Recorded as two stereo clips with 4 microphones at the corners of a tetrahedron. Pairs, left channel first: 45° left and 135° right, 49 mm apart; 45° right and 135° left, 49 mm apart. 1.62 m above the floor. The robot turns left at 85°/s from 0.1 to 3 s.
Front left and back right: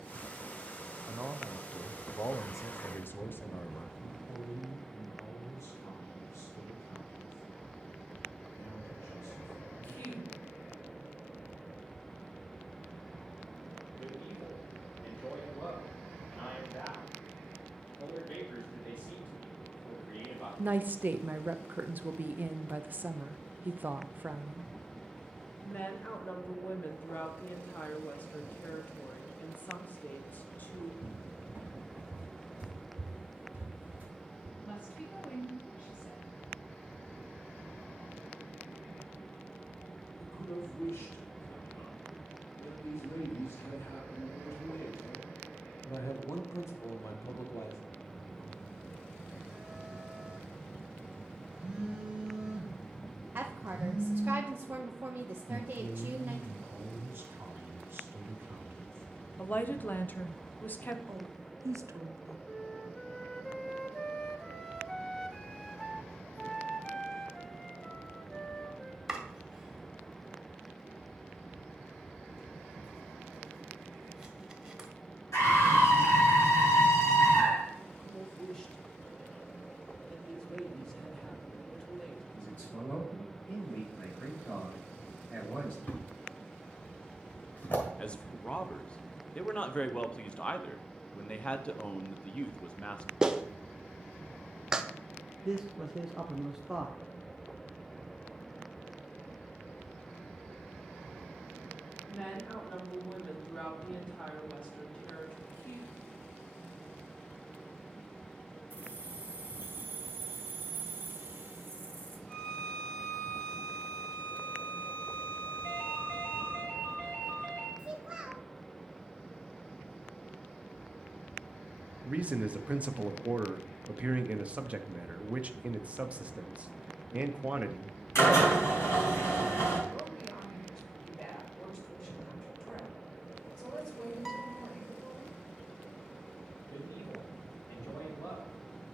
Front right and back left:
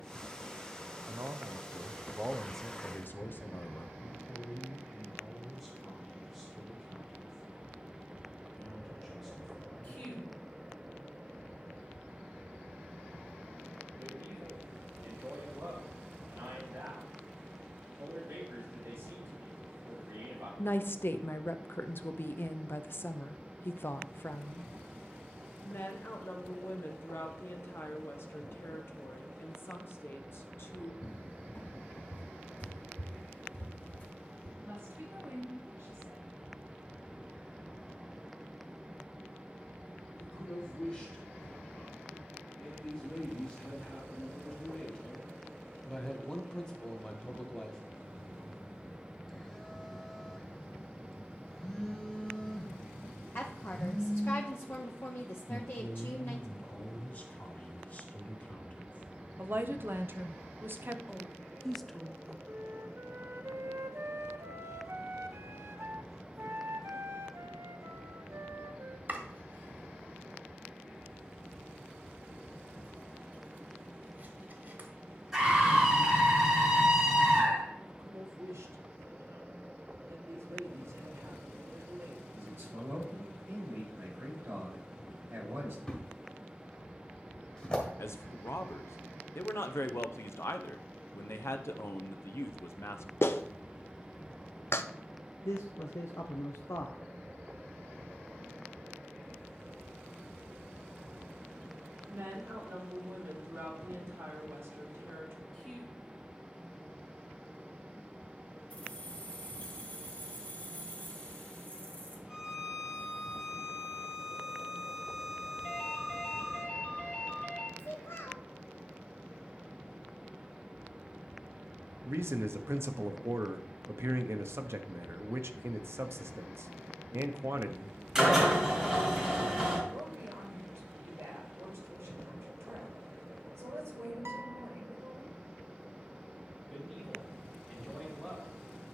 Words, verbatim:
Ano? Bones. Okay, so where's the normal? Nice date, my rep curtains will be in by the summer, he thought, frowning. Men outnumber women throughout the entire Western Territory, in some states, too. Must be going, she said. You could have wished that these ladies had happened in a way. But I had one principle in my public life. F. Carter, subscribed and sworn before me this third day of June nineteenth. A lighted lantern was kept open. He's told. As for robbers, they were not very well pleased either when they had to own that the youth was masked. This was his uppermost thought. Men outnumber women throughout the entire Western Territory. Reason is a principle of order appearing in a subject matter, which in its subsistence and quantity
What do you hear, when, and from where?
1.1 s a man speaking: 165° left, 0.6 m; by 3.9 s straight ahead, 0.6 m
4.0 s a man speaking: 45° left, 1.5 m
9.8 s a woman speaking: 5° left, 3.5 m
14.0 s a man speaking: 95° left, 4 m
20.6 s a woman speaking: 85° right, 0.6 m
25.6 s a woman speaking: 10° right, 1.1 m
31.0 s a cupboard door: 90° right, 2.5 m
34.6 s a woman speaking: 95° left, 3.5 m
40.1 s a man speaking: 25° left, 3 m
45.9 s a man speaking: 30° left, 1.5 m
48.0 s a phone buzzing: 95° right, 1.2 m
53.4 s a woman speaking: 90° right, 0.7 m
55.5 s a man speaking: 95° right, 2 m
59.4 s a woman speaking: 95° left, 0.7 m
61.1 s a woman speaking: 135° right, 0.8 m
62.5 s a flute: 125° left, 0.7 m
69.1 s chopping: 145° left, 1.7 m
75.3 s a scream: 50° left, 4.5 m
77.8 s a man speaking: 120° left, 1.6 m
82.3 s a man speaking: 100° left, 5.5 m
85.9 s a thud: 20° left, 1.9 m
88.0 s a man speaking: 25° right, 0.7 m
93.2 s a clap: 65° right, 0.5 m
95.4 s a man speaking: 55° right, 0.7 m
102.1 s a woman speaking: 105° left, 3.5 m
105.5 s a woman speaking: 30° left, 3.5 m
108.7 s keys jangling: 95° right, 1.7 m
112.3 s a violin: 60° left, 1.4 m
115.6 s a ringtone: 15° left, 3.5 m
117.8 s a child speaking: 70° right, 1.0 m
122.0 s a man speaking: 160° left, 0.7 m
128.2 s a drill: 60° left, 4 m
129.9 s a woman speaking: 110° left, 4.5 m
134.2 s a guitar: 140° left, 0.6 m
136.7 s a man speaking: 45° left, 3 m